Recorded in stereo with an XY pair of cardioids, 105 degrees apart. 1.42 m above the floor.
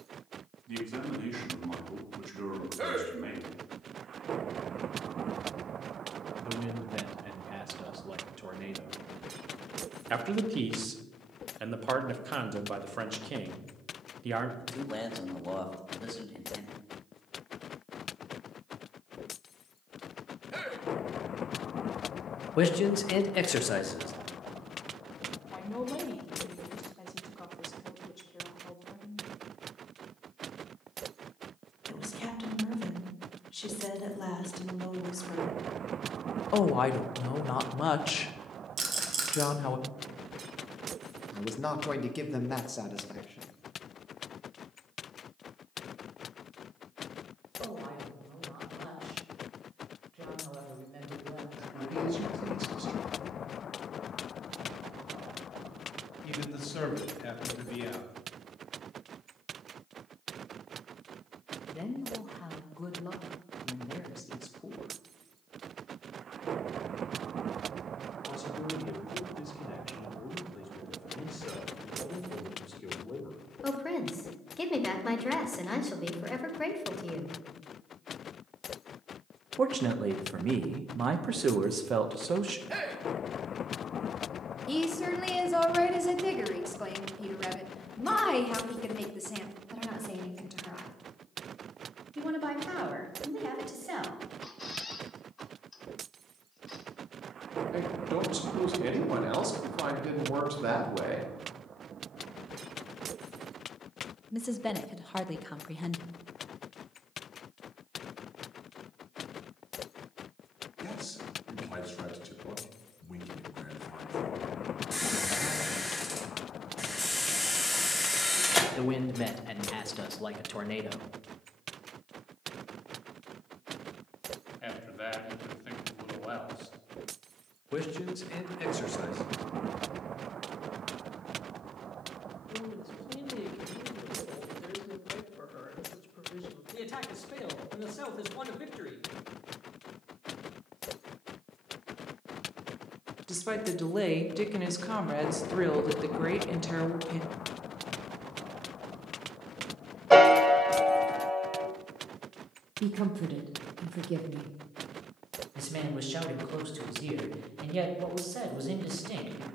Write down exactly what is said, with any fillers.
The examination of Michael, which Dura proposed to make. The wind bent and passed us like a tornado. After the peace and the pardon of Conde by the French king, the army... Two lads on the loft listened intently. Questions and exercises. Why no lady? As he took off his coat, which Karen held for him. It was Captain Mervyn, she said at last in a low whisper. Oh, I don't know, not much. John, how... I was not going to give them that satisfaction. Oh, I don't know, not much. John, however, remembered well. Please, you please, sister. Even the servant happened to be out. Then you'll have good luck when theirs is poor. Possibility of good disconnection or replacement of any self, skilled labor. Oh, Prince, give me back my dress, and I shall be forever grateful to you. Fortunately for me, my pursuers felt so sh- hey! He certainly is all right as a digger, exclaimed Peter Rabbit. My, how he could make the sand. Better not say anything to her. You want to buy power, and we have it to sell. I don't suppose anyone else can find hidden works that way. Missus Bennet could hardly comprehend him. Yes, replied Striped Titblock, winking at Grandfather. The wind met and passed us like a tornado. After that, he could think of little else. Questions and exercises. The attack has failed, and the South has won a victory. Despite the delay, Dick and his comrades thrilled at the great and terrible pin. Be comforted and forgive me. This man was shouting close to his ear, and yet what was said was indistinct.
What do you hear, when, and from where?
0.7 s a man speaking: 70° right, 1.8 m
2.8 s a man speaking: 45° right, 0.8 m
6.4 s a man speaking: 40° right, 0.6 m
10.1 s a man speaking: 50° right, 0.8 m
14.6 s a man speaking: 5° left, 1.3 m
20.5 s a man speaking: 10° right, 0.8 m
22.6 s a man speaking: 65° left, 0.6 m
25.5 s a woman speaking: 25° left, 1.0 m
31.9 s a woman speaking: 30° left, 1.4 m
36.5 s a woman speaking: 55° left, 0.6 m
38.8 s a rattle: 65° right, 1.4 m
41.3 s a man speaking: 20° left, 0.7 m
47.6 s a woman speaking: 55° right, 1.4 m
51.6 s a man speaking: 70° right, 1.8 m
56.2 s a man speaking: 55° left, 1.3 m
61.7 s a woman speaking: 25° left, 0.8 m
68.3 s a man speaking: 30° left, 1.3 m
73.6 s a woman speaking: 15° left, 1.3 m
79.6 s a man speaking: 55° right, 0.6 m
82.7 s a man speaking: 25° right, 0.6 m
84.7 s a woman speaking: 15° left, 1.0 m
89.7 s a woman speaking: 15° left, 1.5 m
92.2 s a woman speaking: 50° right, 1.4 m
94.4 s a squeak: 30° left, 1.6 m
97.7 s a man speaking: 70° right, 1.1 m
104.3 s a woman speaking: 10° left, 0.5 m
110.8 s a man speaking: 35° left, 1.5 m
114.9 s a squeak: 10° left, 1.1 m
118.8 s a man speaking: 25° left, 0.8 m
124.6 s a man speaking: 15° left, 1.4 m
127.7 s a man speaking: 30° left, 0.9 m
132.5 s a woman speaking: 45° left, 1.3 m
136.7 s a man speaking: 55° left, 1.0 m
143.3 s a woman speaking: 5° right, 1.0 m
150.1 s a piano: 10° right, 0.6 m
152.8 s a woman speaking: 65° right, 0.6 m
155.6 s a man speaking: 65° right, 1.5 m